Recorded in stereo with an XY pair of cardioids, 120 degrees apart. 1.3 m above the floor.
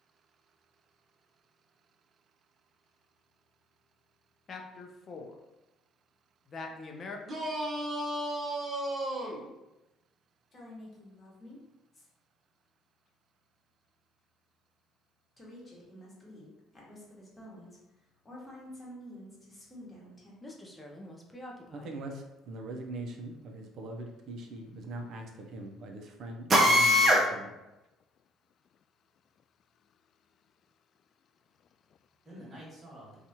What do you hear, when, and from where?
4.5 s a man speaking: 35° left, 0.5 m
7.3 s a shout: 35° right, 0.8 m
10.5 s a woman speaking: 30° left, 1.1 m
15.4 s a woman speaking: 15° left, 1.2 m
20.4 s a woman speaking: 10° left, 0.5 m
21.7 s a man speaking: 60° right, 0.5 m
26.5 s a drill: 35° right, 0.6 m
32.2 s a man speaking: 25° right, 1.4 m